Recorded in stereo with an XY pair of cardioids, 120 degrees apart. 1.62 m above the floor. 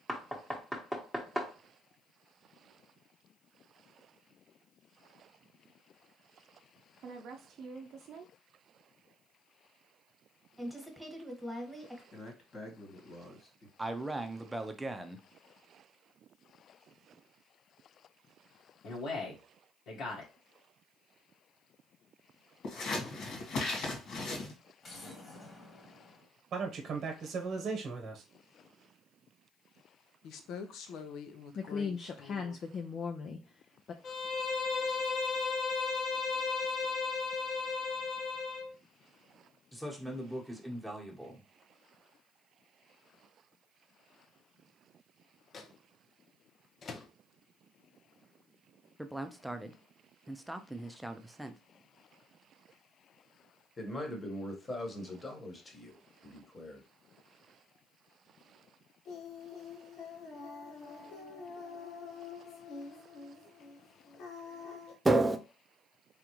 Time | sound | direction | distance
0.1 | knocking | 5° left | 1.2 m
7.0 | a woman speaking | 60° right | 0.6 m
10.6 | a woman speaking | straight ahead | 1.6 m
12.1 | a man speaking | 50° left | 1.5 m
13.8 | a man speaking | 10° right | 0.7 m
18.8 | a man speaking | 70° left | 1.4 m
22.6 | scissors | 70° left | 1.9 m
24.8 | an explosion | 35° left | 1.4 m
26.5 | a man speaking | 50° right | 0.9 m
30.2 | a woman speaking | 70° left | 0.9 m
31.6 | a woman speaking | 50° left | 0.6 m
34.0 | a violin | 50° left | 0.8 m
39.7 | a man speaking | 5° left | 1.3 m
45.5 | a microwave | 40° left | 0.7 m
49.0 | a man speaking | 5° right | 0.6 m
53.8 | a man speaking | 25° left | 1.3 m
59.0 | singing | 65° left | 1.4 m
65.0 | tapping | 15° right | 0.5 m